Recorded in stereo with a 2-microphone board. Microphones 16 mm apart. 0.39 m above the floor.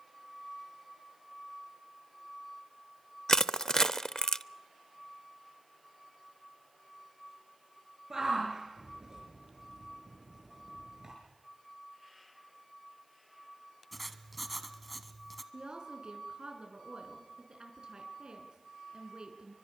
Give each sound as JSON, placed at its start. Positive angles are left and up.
{"t": 3.3, "sound": "crushing", "side_deg": 30, "distance_m": 0.5}
{"t": 8.1, "sound": "a shout", "side_deg": -45, "distance_m": 5.0}
{"t": 13.9, "sound": "writing", "side_deg": -5, "distance_m": 1.5}
{"t": 15.5, "sound": "a woman speaking", "side_deg": -60, "distance_m": 5.5}